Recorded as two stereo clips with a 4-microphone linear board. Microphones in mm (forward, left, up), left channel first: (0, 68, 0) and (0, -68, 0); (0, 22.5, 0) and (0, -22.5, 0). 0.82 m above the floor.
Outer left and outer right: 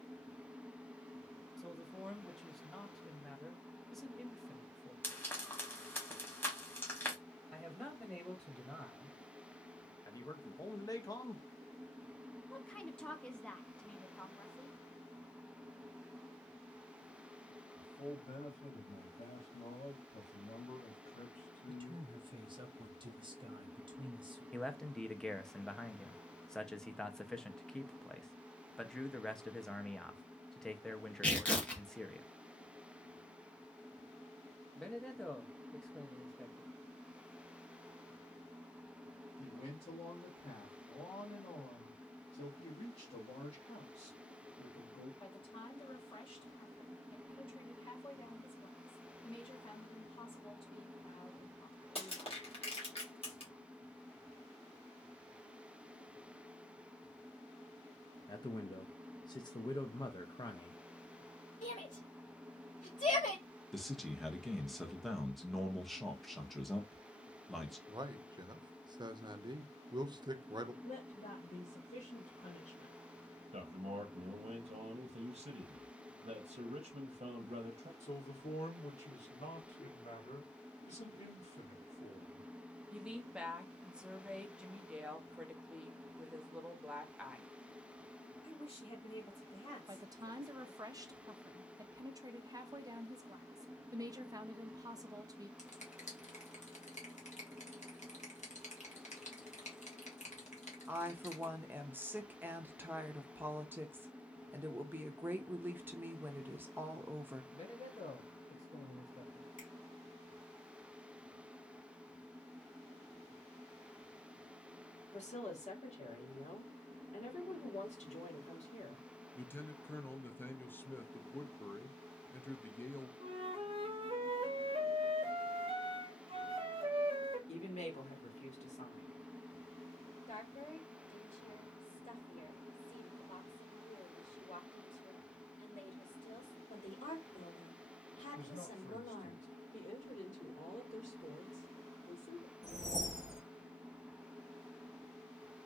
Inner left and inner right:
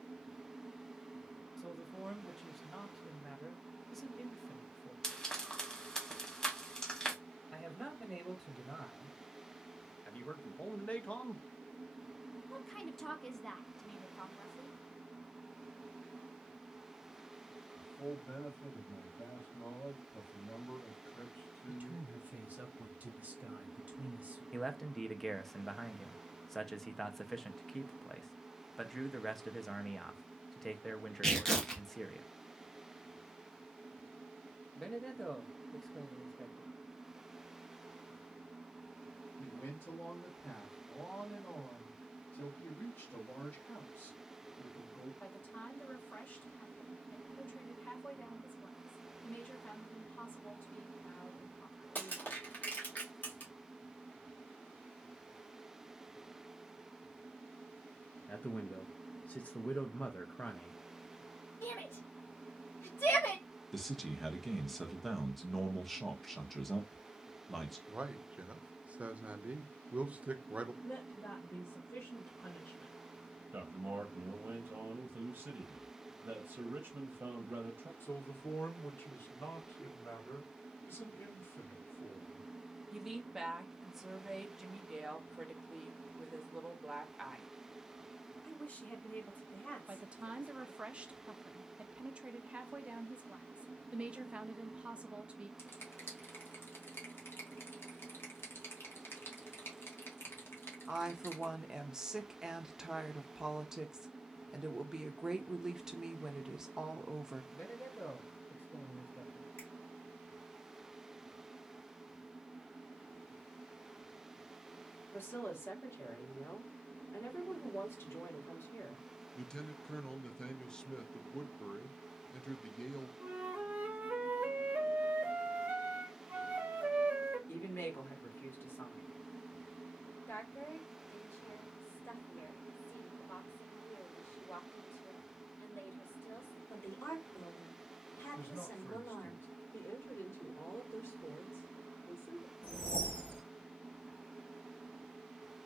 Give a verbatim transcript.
So the form which is not in matter is an infinite form. I have not been able to deny. Have you heard from Poland today, Tom? What kind of talk is that? demanded Tom Wesley. Full benefit of my vast knowledge of the number of trips to... He turned her face upward to the sky between us. He left indeed a garrison behind him, such as he thought sufficient to keep the place, but drew the rest of his army off to take their winter quarters in Syria. Benedetto, exclaimed the inspector. He went along the path, on and on, till he reached a large house. By the time the refreshed captain had penetrated halfway down his legs, the major found it impossible to be loud and popular. At the window sits the widowed mother crying. Damn it! Damn it! The city had again settled down to normal shop shutters up, lights. Right, Jeff, says Andy. We'll stick right up. Let that be sufficient punishment. Doctor Martin went on into the city, that Sir Richmond found rather traps over the form which is not in matter, is an infinite form. He leaned back and surveyed Jimmy Dale critically with his little black eye. I wish she had been able to dance. By the time the refreshed puffin had penetrated halfway down his legs, the major found it impossible to be... I, for one, am sick and tired of politics, and it will be a great relief to me when it is all over. Benedetto, exclaimed the inspector. Priscilla's secretary, you know, and everyone who wants to join comes here. Lieutenant Colonel Nathaniel Smith of Woodbury entered the Yale... Even Nagel had refused to sign. Darker, richer, stuffier, seemed the box of years as she walked into it and laid her stills from the art building. Patches and Willard. He entered into all of their sports. They seemed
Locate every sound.
1.6 s a man speaking: centre (ahead or behind), 0.7 m
5.0 s frying: 15° left (ahead or behind), 1.3 m
7.5 s a man speaking: centre (ahead or behind), 1.3 m
10.1 s a man speaking: 30° left (ahead or behind), 0.6 m
12.5 s a woman speaking: 5° left (ahead or behind), 0.7 m
17.8 s a man speaking: 65° left (ahead or behind), 2.5 m
21.7 s a man speaking: 40° right (ahead or behind), 1.0 m
24.5 s a man speaking: 5° left (ahead or behind), 0.6 m
31.2 s tearing paper: 10° left (ahead or behind), 1.0 m
34.8 s a man speaking: 5° left (ahead or behind), 0.8 m
39.4 s a man speaking: 50° left (ahead or behind), 1.7 m
45.2 s a woman speaking: 40° left (ahead or behind), 1.9 m
52.0 s crushing: 50° left (ahead or behind), 1.6 m
58.3 s a man speaking: 35° left (ahead or behind), 0.5 m
61.6 s a shout: 75° left (ahead or behind), 2.5 m
63.7 s a man speaking: centre (ahead or behind), 0.8 m
67.9 s a man speaking: 35° right (ahead or behind), 0.6 m
70.8 s a woman speaking: 65° left (ahead or behind), 1.0 m
73.5 s a man speaking: 50° right (ahead or behind), 0.8 m
78.0 s a man speaking: 60° left (ahead or behind), 1.8 m
82.9 s a woman speaking: 10° right (ahead or behind), 0.9 m
88.4 s a woman speaking: 45° left (ahead or behind), 2.0 m
89.9 s a woman speaking: 30° right (ahead or behind), 0.5 m
95.6 s a finger snap: 65° left (ahead or behind), 1.2 m
100.9 s a woman speaking: 15° right (ahead or behind), 0.7 m
107.5 s a man speaking: 60° left (ahead or behind), 1.7 m
109.6 s a finger snap: 75° left (ahead or behind), 2.5 m
115.1 s a woman speaking: 65° left (ahead or behind), 1.5 m
119.3 s a man speaking: 15° left (ahead or behind), 0.5 m
123.2 s a flute: 45° right (ahead or behind), 0.7 m
127.5 s a woman speaking: 65° left (ahead or behind), 1.3 m
130.3 s a woman speaking: 75° left (ahead or behind), 2.5 m
136.7 s a woman speaking: 75° left (ahead or behind), 2 m
138.3 s a man speaking: 80° left, 2.5 m
139.7 s a woman speaking: 70° left (ahead or behind), 2.5 m
142.6 s a whoosh: 30° left (ahead or behind), 1.3 m